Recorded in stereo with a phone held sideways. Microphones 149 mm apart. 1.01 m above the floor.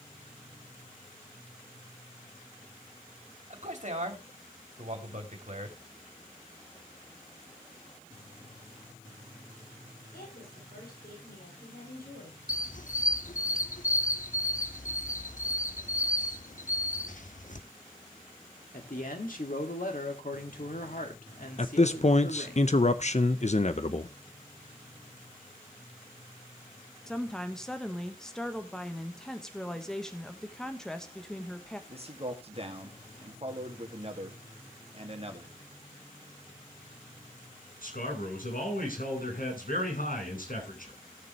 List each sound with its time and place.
3.5 s a man speaking: 55° right (ahead or behind), 2.5 m
10.1 s a woman speaking: 80° left, 8.5 m
12.5 s a squeak: 60° left (ahead or behind), 1.0 m
18.7 s a man speaking: 65° left (ahead or behind), 2 m
21.6 s a man speaking: 50° left (ahead or behind), 0.6 m
27.1 s a woman speaking: 5° left (ahead or behind), 1.3 m
31.9 s a man speaking: 40° right (ahead or behind), 2.0 m
37.8 s a man speaking: 70° left (ahead or behind), 4.5 m